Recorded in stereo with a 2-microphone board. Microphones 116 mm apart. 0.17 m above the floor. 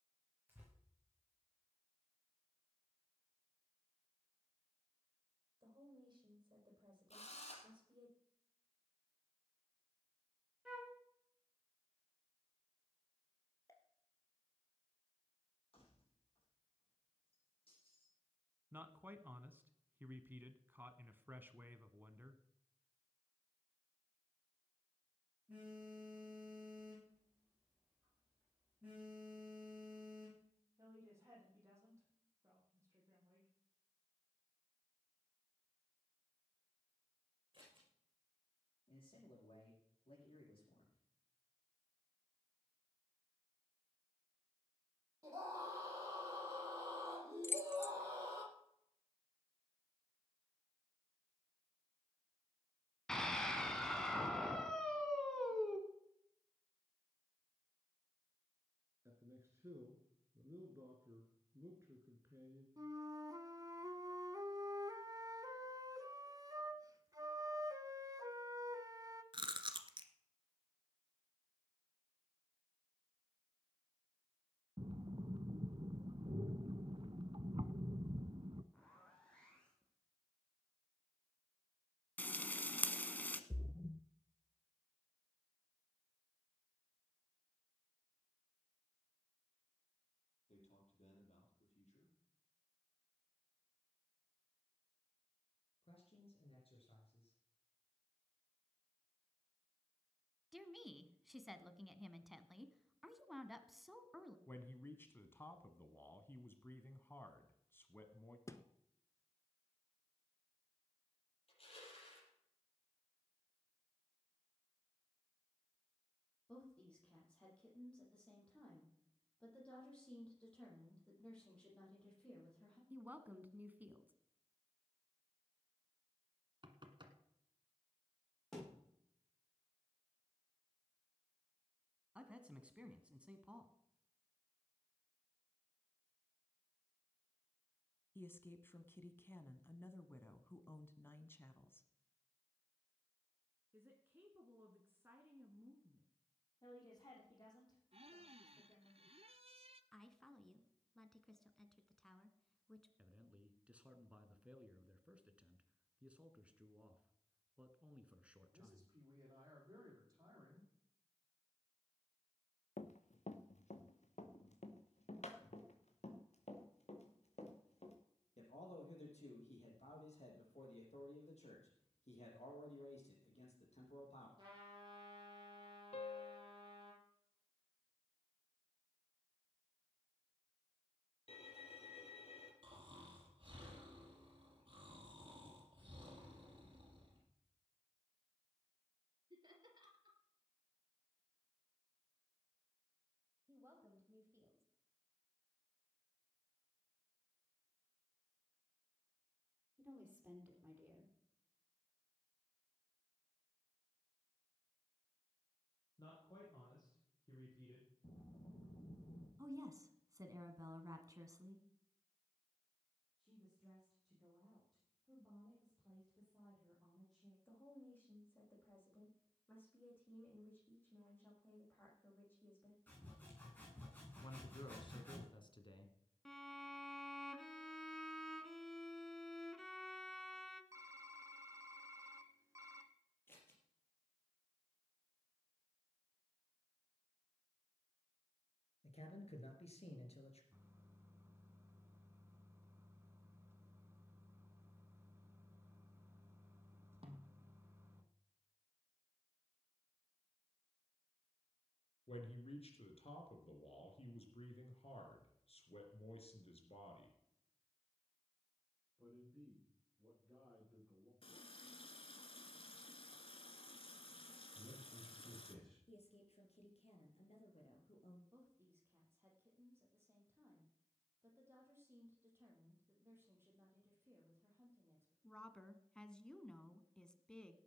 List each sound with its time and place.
0.5 s tearing paper: 15° right (ahead or behind), 7.5 m
5.6 s a woman speaking: 40° right (ahead or behind), 7 m
7.1 s a drill: 65° left (ahead or behind), 3 m
10.7 s a flute: 5° right (ahead or behind), 3.5 m
13.7 s a pop: 30° left (ahead or behind), 2.0 m
15.7 s keys jangling: 50° left (ahead or behind), 6 m
18.7 s a man speaking: 15° right (ahead or behind), 1.1 m
25.5 s a phone buzzing: 15° right (ahead or behind), 8 m
30.8 s a woman speaking: 25° right (ahead or behind), 7 m
37.5 s scissors: 40° right (ahead or behind), 6.5 m
38.9 s a man speaking: 50° left (ahead or behind), 6.5 m
45.2 s a scream: 30° right (ahead or behind), 6.5 m
47.4 s keys jangling: 20° left (ahead or behind), 0.8 m
53.1 s a scream: 5° left (ahead or behind), 1.4 m
59.0 s a man speaking: 20° right (ahead or behind), 2.5 m
62.8 s a flute: 30° right (ahead or behind), 1.0 m
69.3 s chewing: 45° right (ahead or behind), 1.2 m
74.8 s breathing: 50° right (ahead or behind), 0.6 m
78.7 s a zipper: 10° left (ahead or behind), 3 m
82.2 s frying: 15° left (ahead or behind), 0.9 m
83.5 s a splash: 10° left (ahead or behind), 0.6 m
90.5 s a man speaking: 75° left (ahead or behind), 6 m
95.8 s a man speaking: 55° left (ahead or behind), 3 m
100.5 s a woman speaking: centre (ahead or behind), 1.2 m
104.5 s a man speaking: 20° left (ahead or behind), 1.1 m
108.5 s a thud: 25° left (ahead or behind), 0.9 m
111.5 s crushing: 55° left (ahead or behind), 6 m
116.5 s a woman speaking: 10° left (ahead or behind), 7 m
122.9 s a woman speaking: 15° right (ahead or behind), 1.3 m
126.6 s knocking: 45° right (ahead or behind), 1.7 m
128.5 s a thud: 5° left (ahead or behind), 9 m
132.2 s a man speaking: 10° right (ahead or behind), 1.1 m
138.2 s a woman speaking: 20° left (ahead or behind), 1.1 m
143.7 s a woman speaking: 20° right (ahead or behind), 1.7 m
146.6 s a woman speaking: 35° left (ahead or behind), 6 m
147.9 s a squeak: 60° right (ahead or behind), 0.6 m
149.9 s a woman speaking: 5° left (ahead or behind), 1.6 m
153.0 s a man speaking: 10° right (ahead or behind), 1.7 m
158.5 s a man speaking: 30° right (ahead or behind), 9 m
162.8 s running footsteps: 85° left, 1.1 m; by 167.9 s 65° left (ahead or behind), 4 m
168.4 s a man speaking: 70° left (ahead or behind), 6 m
174.4 s a trumpet: 40° right (ahead or behind), 5 m
175.9 s a piano: 60° left (ahead or behind), 0.5 m
181.3 s a violin: 55° left (ahead or behind), 2.5 m
182.6 s snoring: 45° right (ahead or behind), 5 m
189.3 s laughter: 40° right (ahead or behind), 3 m
193.5 s a woman speaking: 20° right (ahead or behind), 4.5 m
199.8 s a woman speaking: 15° right (ahead or behind), 4.5 m
206.0 s a man speaking: 35° left (ahead or behind), 5.5 m
208.0 s breathing: 40° left (ahead or behind), 4.5 m
209.4 s a woman speaking: 30° right (ahead or behind), 1.9 m
213.2 s a woman speaking: centre (ahead or behind), 8 m
217.4 s a woman speaking: 15° left (ahead or behind), 8 m
222.9 s sawing: 15° left (ahead or behind), 9.5 m
224.2 s a man speaking: 45° left (ahead or behind), 1.8 m
226.2 s a violin: centre (ahead or behind), 1.0 m
230.7 s typing on a keyboard: 25° right (ahead or behind), 1.2 m
233.3 s scissors: 20° left (ahead or behind), 4.5 m
238.8 s a man speaking: 65° left (ahead or behind), 3.5 m
240.5 s a microwave: 20° right (ahead or behind), 1.4 m
247.0 s a snare drum: 55° right (ahead or behind), 2 m
252.1 s a man speaking: 60° left (ahead or behind), 3 m
259.0 s a man speaking: 5° left (ahead or behind), 9.5 m
261.2 s a running tap: 50° left (ahead or behind), 1.4 m
264.6 s a man speaking: 5° left (ahead or behind), 8.5 m
265.9 s a woman speaking: 60° left (ahead or behind), 3.5 m
268.3 s a woman speaking: 20° right (ahead or behind), 5.5 m
275.2 s a woman speaking: 5° left (ahead or behind), 1.2 m